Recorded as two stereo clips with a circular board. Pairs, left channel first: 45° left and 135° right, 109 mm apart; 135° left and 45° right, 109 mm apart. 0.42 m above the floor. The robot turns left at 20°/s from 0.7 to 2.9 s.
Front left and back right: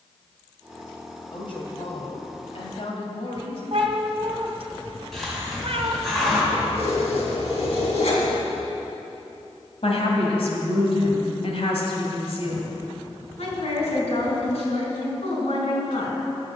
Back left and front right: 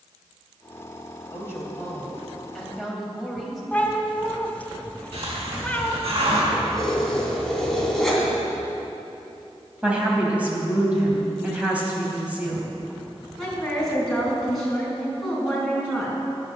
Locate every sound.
1.3 s a woman speaking: 75° left, 3 m; by 3.6 s 40° left, 3 m
3.7 s a cat meowing: 150° right, 1.4 m
5.1 s a hiss: 45° right, 3.5 m
6.5 s keys jangling: 50° left, 2.5 m
9.8 s a woman speaking: 30° left, 3 m
13.4 s a woman speaking: 45° left, 4.5 m